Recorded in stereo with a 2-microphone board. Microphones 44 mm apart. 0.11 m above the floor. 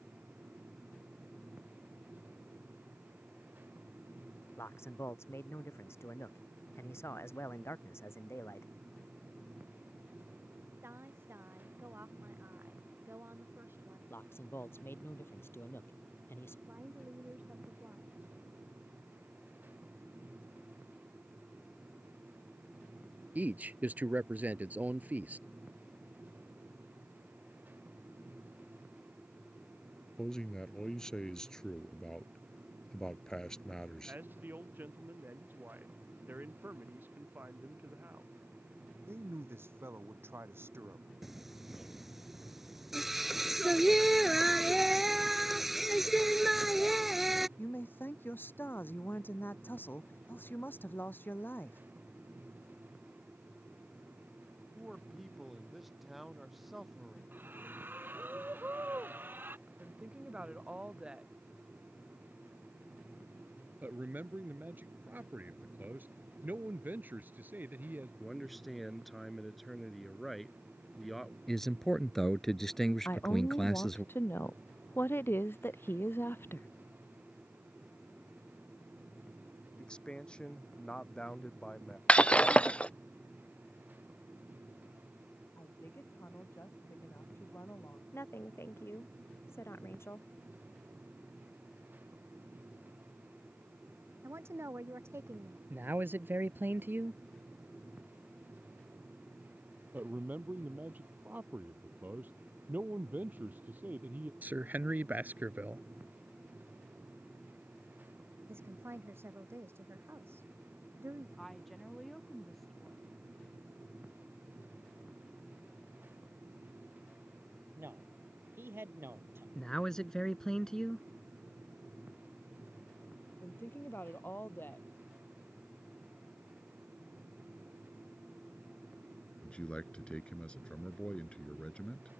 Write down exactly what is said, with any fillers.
Locks and bolts made no difference to Anouk, and he saw as well in darkness as in daylight. Sigh, sigh, go off my eye, go on the first one. Locks and bolts made no difference to Anouk, and he saw blind leaders of the blind. Each is to represent its own feast. Supposing that all you say is true about about past matters. As to the old gentleman and his wife, their infirmities confined them to the house. They knew this fellow would try to stir up. So here I am, losing my head. You may thank your stars you weren't in that tussle, else you must have lost your life. Poor people in this town are suffering. I've been thinking about it all day. But remembering the magic property of the clothes, no one ventures to say that he has to understand time and eternity aright. We ought. It is important, though, to distinguish I between only classes. Want to know what it is that he is after. Expansion not bounded by map. I dig a tunnel just big enough to run along. Nothing, thank you, said Aunt Rachel. I want to know where you are taking me. Now is it very plain to you? But remembering the magic property of the clothes, no one ventures to say that he... Sir Henry Baskerville has confined her several days to her house. During I generally open this door. No, he had no time. Now is it very plain to you? Been thinking about it all day. Would you like to take him as a drummer boy into your regiment?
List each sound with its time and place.
4.6 s a man speaking: 80° left
10.8 s a woman speaking: 60° right (ahead or behind)
14.1 s a man speaking: 65° left (ahead or behind)
16.7 s a woman speaking: 40° right (ahead or behind)
23.4 s a man speaking: 40° right (ahead or behind)
30.2 s a man speaking: 15° left (ahead or behind)
34.1 s a man speaking: 50° right (ahead or behind)
39.1 s a man speaking: 65° right (ahead or behind)
41.2 s singing: 5° right (ahead or behind)
47.6 s a man speaking: 50° left (ahead or behind)
54.5 s a man speaking: 5° right (ahead or behind)
57.3 s a splash: 50° right (ahead or behind)
59.7 s a woman speaking: 25° right (ahead or behind)
63.8 s a man speaking: 45° right (ahead or behind)
68.2 s a man speaking: centre (ahead or behind)
71.5 s a man speaking: 10° left (ahead or behind)
73.0 s a woman speaking: 60° left (ahead or behind)
79.8 s a man speaking: 20° left (ahead or behind)
82.1 s breaking glass: 25° left (ahead or behind)
85.6 s a woman speaking: 65° left (ahead or behind)
88.1 s a woman speaking: 70° left (ahead or behind)
94.2 s a woman speaking: 80° right
95.7 s a man speaking: 55° right (ahead or behind)
99.9 s a man speaking: 45° right (ahead or behind)
104.4 s a man speaking: 45° right (ahead or behind)
108.5 s a woman speaking: 65° right (ahead or behind)
111.4 s a woman speaking: 5° left (ahead or behind)
117.8 s a man speaking: 60° right (ahead or behind)
119.5 s a man speaking: 15° left (ahead or behind)
123.3 s a woman speaking: 55° left (ahead or behind)
129.4 s a man speaking: 25° left (ahead or behind)